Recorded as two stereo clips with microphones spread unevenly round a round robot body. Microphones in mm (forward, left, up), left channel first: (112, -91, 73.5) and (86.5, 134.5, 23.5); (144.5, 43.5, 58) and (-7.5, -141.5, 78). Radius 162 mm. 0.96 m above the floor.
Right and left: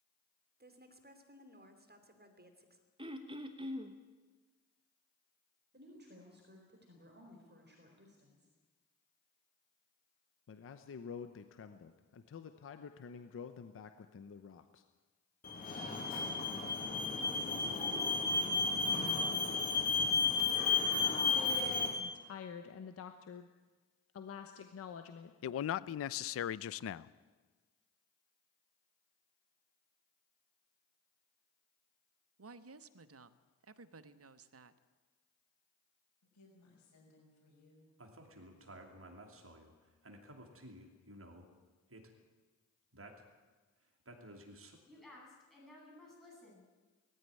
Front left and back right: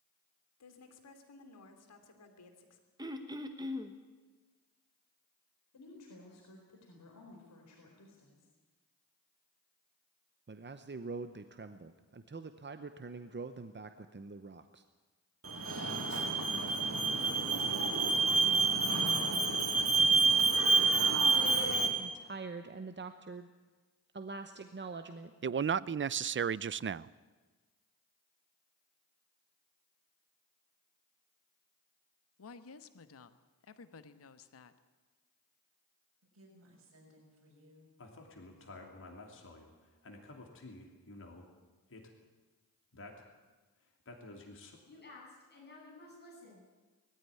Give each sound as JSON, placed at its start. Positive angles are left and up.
{"t": 0.6, "sound": "a woman speaking", "azimuth_deg": 50, "distance_m": 3.0}
{"t": 3.0, "sound": "throat clearing", "azimuth_deg": 155, "distance_m": 1.0}
{"t": 5.7, "sound": "a woman speaking", "azimuth_deg": 55, "distance_m": 4.5}
{"t": 10.5, "sound": "a man speaking", "azimuth_deg": -100, "distance_m": 0.9}
{"t": 15.4, "sound": "a fire alarm", "azimuth_deg": -145, "distance_m": 2.5}
{"t": 22.0, "sound": "a woman speaking", "azimuth_deg": -95, "distance_m": 1.0}
{"t": 25.4, "sound": "a man speaking", "azimuth_deg": -100, "distance_m": 0.6}
{"t": 32.4, "sound": "a woman speaking", "azimuth_deg": 85, "distance_m": 1.0}
{"t": 36.2, "sound": "a woman speaking", "azimuth_deg": -100, "distance_m": 6.0}
{"t": 38.0, "sound": "a man speaking", "azimuth_deg": 90, "distance_m": 3.0}
{"t": 44.9, "sound": "a woman speaking", "azimuth_deg": 5, "distance_m": 9.5}